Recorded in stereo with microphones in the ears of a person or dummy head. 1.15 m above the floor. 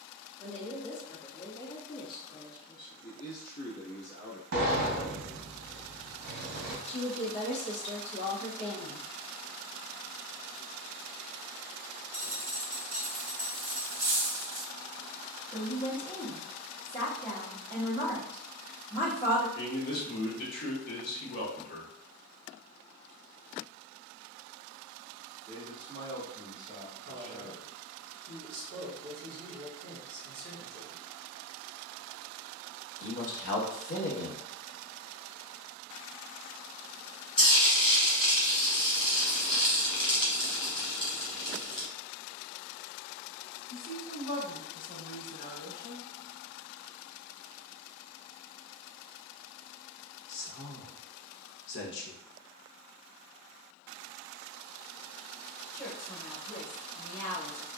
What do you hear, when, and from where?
0.4 s a woman speaking: 5° left (ahead or behind), 0.9 m; by 3.0 s 20° left (ahead or behind), 0.9 m
3.0 s a man speaking: 75° left (ahead or behind), 1.1 m
4.5 s a sliding door: 80° right, 0.8 m
6.9 s a woman speaking: 40° left (ahead or behind), 0.7 m
12.1 s a dropped coin: 55° right (ahead or behind), 1.3 m
15.5 s a woman speaking: 15° left (ahead or behind), 1.0 m
19.6 s a man speaking: 50° left (ahead or behind), 1.0 m
25.5 s a man speaking: 15° right (ahead or behind), 1.4 m
27.1 s a man speaking: 60° right (ahead or behind), 1.5 m
33.0 s a man speaking: 65° left (ahead or behind), 0.9 m
37.4 s frying: 5° left (ahead or behind), 1.0 m
43.7 s a woman speaking: 70° left (ahead or behind), 0.8 m
50.3 s a man speaking: 65° left (ahead or behind), 0.8 m
55.7 s a woman speaking: 15° left (ahead or behind), 0.7 m